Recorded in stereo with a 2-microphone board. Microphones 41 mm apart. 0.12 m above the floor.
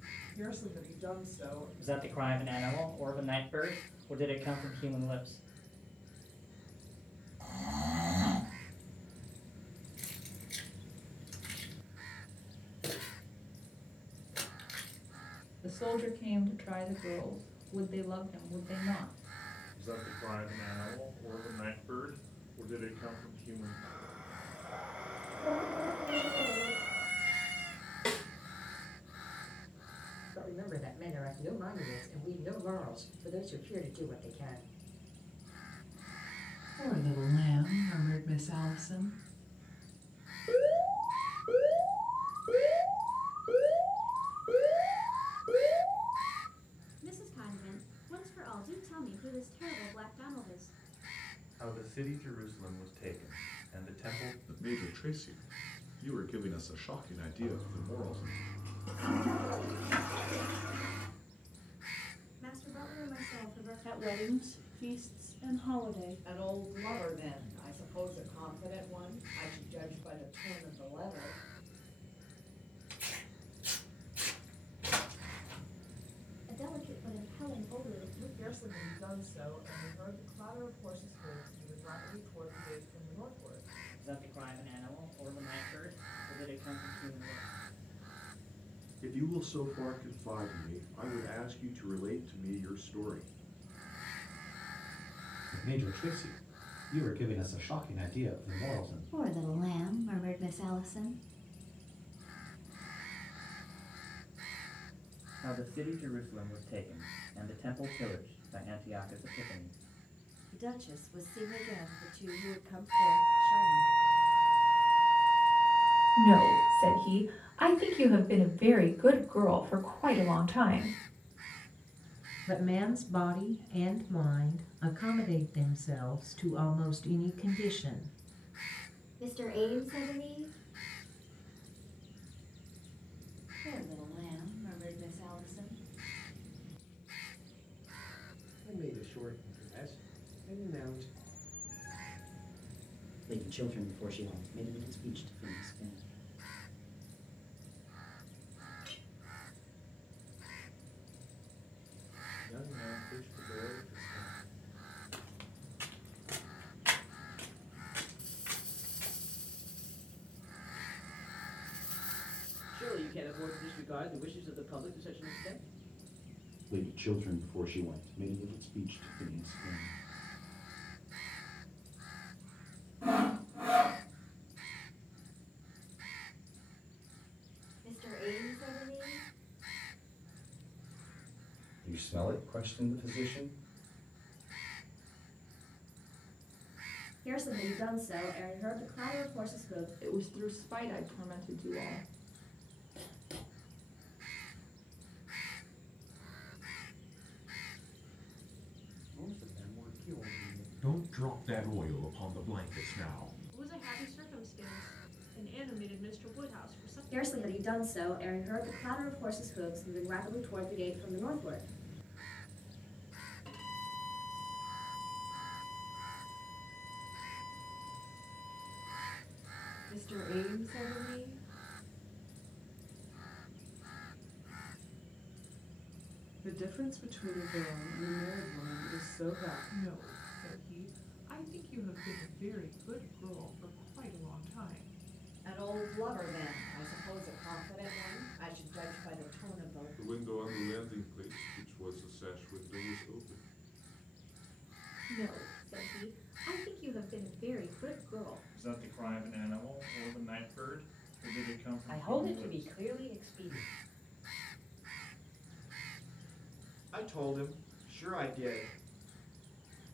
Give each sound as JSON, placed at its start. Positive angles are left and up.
{"t": 0.4, "sound": "a woman speaking", "side_deg": -50, "distance_m": 2.5}
{"t": 1.8, "sound": "a man speaking", "side_deg": -35, "distance_m": 2.0}
{"t": 7.4, "sound": "snoring", "side_deg": -80, "distance_m": 1.0}
{"t": 10.0, "sound": "keys jangling", "side_deg": 5, "distance_m": 1.5}
{"t": 15.6, "sound": "a woman speaking", "side_deg": 10, "distance_m": 1.5}
{"t": 19.8, "sound": "a man speaking", "side_deg": -35, "distance_m": 1.3}
{"t": 23.8, "sound": "breathing", "side_deg": -30, "distance_m": 0.7}
{"t": 26.1, "sound": "a cat meowing", "side_deg": -60, "distance_m": 0.9}
{"t": 28.1, "sound": "a snare drum", "side_deg": 15, "distance_m": 1.1}
{"t": 30.4, "sound": "a man speaking", "side_deg": -15, "distance_m": 1.2}
{"t": 36.8, "sound": "a woman speaking", "side_deg": -10, "distance_m": 1.5}
{"t": 40.5, "sound": "an alarm", "side_deg": -5, "distance_m": 2.0}
{"t": 47.0, "sound": "a woman speaking", "side_deg": 20, "distance_m": 1.2}
{"t": 51.6, "sound": "a man speaking", "side_deg": -10, "distance_m": 1.7}
{"t": 54.5, "sound": "a man speaking", "side_deg": 15, "distance_m": 1.1}
{"t": 57.4, "sound": "a toilet flushing", "side_deg": -55, "distance_m": 2.5}
{"t": 62.4, "sound": "a woman speaking", "side_deg": -5, "distance_m": 1.3}
{"t": 63.8, "sound": "a woman speaking", "side_deg": -25, "distance_m": 1.3}
{"t": 66.2, "sound": "a woman speaking", "side_deg": -50, "distance_m": 3.0}
{"t": 72.9, "sound": "tearing paper", "side_deg": -45, "distance_m": 2.5}
{"t": 76.5, "sound": "a woman speaking", "side_deg": -55, "distance_m": 3.0}
{"t": 78.4, "sound": "a woman speaking", "side_deg": -65, "distance_m": 3.0}
{"t": 84.0, "sound": "a man speaking", "side_deg": -45, "distance_m": 2.5}
{"t": 89.0, "sound": "a man speaking", "side_deg": -25, "distance_m": 1.3}
{"t": 95.5, "sound": "a man speaking", "side_deg": -45, "distance_m": 3.0}
{"t": 99.1, "sound": "a woman speaking", "side_deg": -10, "distance_m": 1.0}
{"t": 105.4, "sound": "a man speaking", "side_deg": -60, "distance_m": 2.5}
{"t": 110.5, "sound": "a woman speaking", "side_deg": -25, "distance_m": 1.3}
{"t": 112.9, "sound": "a flute", "side_deg": 35, "distance_m": 1.1}
{"t": 116.2, "sound": "a woman speaking", "side_deg": -55, "distance_m": 3.0}
{"t": 122.5, "sound": "a woman speaking", "side_deg": 15, "distance_m": 1.5}
{"t": 129.2, "sound": "a woman speaking", "side_deg": -20, "distance_m": 1.5}
{"t": 133.6, "sound": "a woman speaking", "side_deg": -45, "distance_m": 1.6}
{"t": 138.6, "sound": "a man speaking", "side_deg": -15, "distance_m": 1.2}
{"t": 141.2, "sound": "a squeak", "side_deg": -50, "distance_m": 3.0}
{"t": 143.3, "sound": "a man speaking", "side_deg": -5, "distance_m": 1.4}
{"t": 148.8, "sound": "a clink", "side_deg": -10, "distance_m": 0.7}
{"t": 152.4, "sound": "a man speaking", "side_deg": -25, "distance_m": 1.2}
{"t": 155.1, "sound": "footsteps", "side_deg": -55, "distance_m": 1.1}
{"t": 158.2, "sound": "a rattle", "side_deg": 20, "distance_m": 0.6}
{"t": 162.7, "sound": "a man speaking", "side_deg": -30, "distance_m": 1.5}
{"t": 166.7, "sound": "a man speaking", "side_deg": -60, "distance_m": 2.5}
{"t": 173.0, "sound": "sawing", "side_deg": -75, "distance_m": 2.5}
{"t": 177.8, "sound": "a woman speaking", "side_deg": -25, "distance_m": 1.8}
{"t": 181.8, "sound": "a man speaking", "side_deg": -60, "distance_m": 3.0}
{"t": 187.2, "sound": "a woman speaking", "side_deg": -20, "distance_m": 1.5}
{"t": 190.0, "sound": "a woman speaking", "side_deg": -30, "distance_m": 1.4}
{"t": 192.9, "sound": "writing", "side_deg": -25, "distance_m": 1.1}
{"t": 199.1, "sound": "a man speaking", "side_deg": -55, "distance_m": 2.5}
{"t": 200.8, "sound": "a man speaking", "side_deg": 15, "distance_m": 1.5}
{"t": 203.5, "sound": "a woman speaking", "side_deg": 5, "distance_m": 1.1}
{"t": 207.1, "sound": "a woman speaking", "side_deg": 10, "distance_m": 1.7}
{"t": 213.4, "sound": "a violin", "side_deg": 0, "distance_m": 1.7}
{"t": 219.9, "sound": "a woman speaking", "side_deg": -20, "distance_m": 1.1}
{"t": 226.4, "sound": "a woman speaking", "side_deg": -25, "distance_m": 1.7}
{"t": 229.7, "sound": "a woman speaking", "side_deg": 15, "distance_m": 1.1}
{"t": 235.4, "sound": "a woman speaking", "side_deg": -50, "distance_m": 2.0}
{"t": 240.0, "sound": "a man speaking", "side_deg": 15, "distance_m": 1.4}
{"t": 245.1, "sound": "a woman speaking", "side_deg": -20, "distance_m": 1.3}
{"t": 248.5, "sound": "a man speaking", "side_deg": 10, "distance_m": 1.3}
{"t": 251.9, "sound": "a man speaking", "side_deg": -50, "distance_m": 3.0}
{"t": 256.9, "sound": "a man speaking", "side_deg": -25, "distance_m": 1.4}